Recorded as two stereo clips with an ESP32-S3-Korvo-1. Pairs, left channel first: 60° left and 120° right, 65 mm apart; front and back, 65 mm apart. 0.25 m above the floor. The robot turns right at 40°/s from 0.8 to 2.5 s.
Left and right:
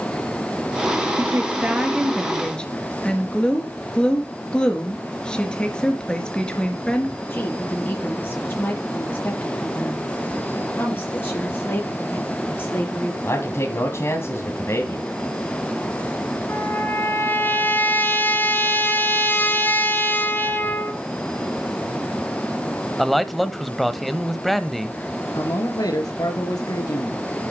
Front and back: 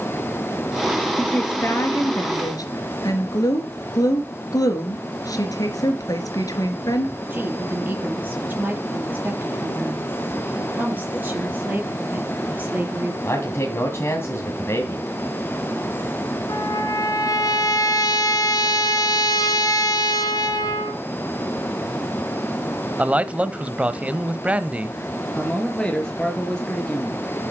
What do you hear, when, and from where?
1.2 s a woman speaking: 65° right, 3.5 m; by 7.2 s 15° right, 3.5 m
7.3 s a woman speaking: 120° left, 6 m
13.2 s a man speaking: 35° left, 2.5 m
16.5 s a trumpet: 5° left, 3.5 m
23.0 s a man speaking: 150° left, 0.9 m
25.3 s a man speaking: 80° left, 5 m